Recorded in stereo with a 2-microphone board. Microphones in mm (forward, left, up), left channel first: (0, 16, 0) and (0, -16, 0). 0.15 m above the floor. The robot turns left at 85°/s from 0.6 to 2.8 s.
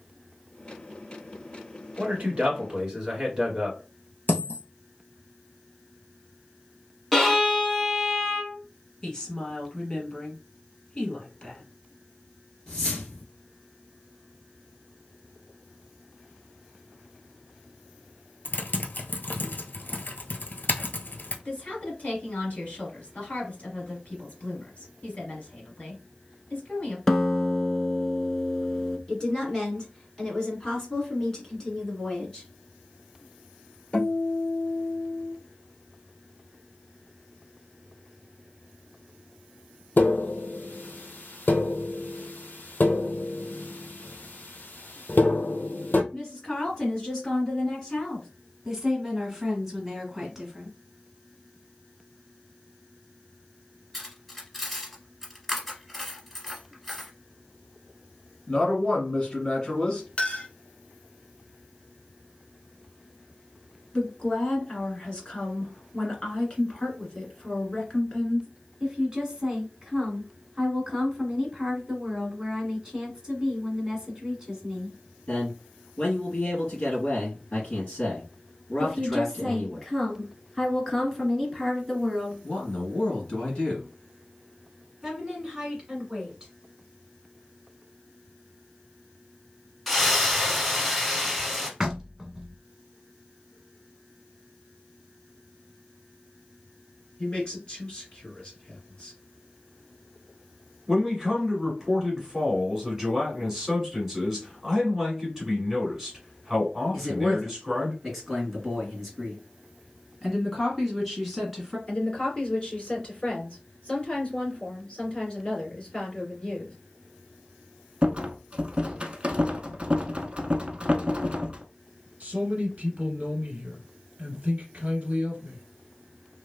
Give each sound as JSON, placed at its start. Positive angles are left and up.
{"t": 2.0, "sound": "a man speaking", "azimuth_deg": -95, "distance_m": 1.4}
{"t": 4.3, "sound": "a dropped coin", "side_deg": 65, "distance_m": 1.5}
{"t": 7.1, "sound": "a violin", "side_deg": 5, "distance_m": 0.8}
{"t": 9.0, "sound": "a woman speaking", "side_deg": 25, "distance_m": 2.5}
{"t": 12.7, "sound": "a whoosh", "side_deg": 25, "distance_m": 1.5}
{"t": 18.4, "sound": "typing on a keyboard", "side_deg": 70, "distance_m": 0.9}
{"t": 21.4, "sound": "a woman speaking", "side_deg": 45, "distance_m": 2.5}
{"t": 27.1, "sound": "a guitar", "side_deg": 10, "distance_m": 0.8}
{"t": 29.1, "sound": "a woman speaking", "side_deg": 20, "distance_m": 1.8}
{"t": 33.9, "sound": "a guitar", "side_deg": 50, "distance_m": 1.6}
{"t": 40.0, "sound": "tapping", "side_deg": 85, "distance_m": 0.7}
{"t": 46.1, "sound": "a woman speaking", "side_deg": 25, "distance_m": 1.7}
{"t": 48.6, "sound": "a woman speaking", "side_deg": -10, "distance_m": 1.7}
{"t": 53.9, "sound": "cutlery clinking", "side_deg": 5, "distance_m": 1.0}
{"t": 58.5, "sound": "a man speaking", "side_deg": 20, "distance_m": 1.3}
{"t": 60.2, "sound": "a clink", "side_deg": 40, "distance_m": 1.0}
{"t": 63.9, "sound": "a woman speaking", "side_deg": 30, "distance_m": 1.6}
{"t": 68.8, "sound": "a woman speaking", "side_deg": -20, "distance_m": 1.6}
{"t": 75.3, "sound": "a man speaking", "side_deg": 45, "distance_m": 2.0}
{"t": 78.8, "sound": "a woman speaking", "side_deg": 5, "distance_m": 1.7}
{"t": 82.4, "sound": "a man speaking", "side_deg": 35, "distance_m": 1.9}
{"t": 85.0, "sound": "a woman speaking", "side_deg": -20, "distance_m": 1.6}
{"t": 89.9, "sound": "a splash", "side_deg": 0, "distance_m": 0.9}
{"t": 91.8, "sound": "knocking", "side_deg": -15, "distance_m": 1.2}
{"t": 97.2, "sound": "a man speaking", "side_deg": 30, "distance_m": 2.5}
{"t": 100.9, "sound": "a man speaking", "side_deg": -10, "distance_m": 1.8}
{"t": 106.9, "sound": "a man speaking", "side_deg": 5, "distance_m": 2.0}
{"t": 110.2, "sound": "a woman speaking", "side_deg": 0, "distance_m": 1.8}
{"t": 111.9, "sound": "a woman speaking", "side_deg": 30, "distance_m": 2.5}
{"t": 118.0, "sound": "a rattle", "side_deg": -40, "distance_m": 0.5}
{"t": 122.2, "sound": "a man speaking", "side_deg": -45, "distance_m": 1.4}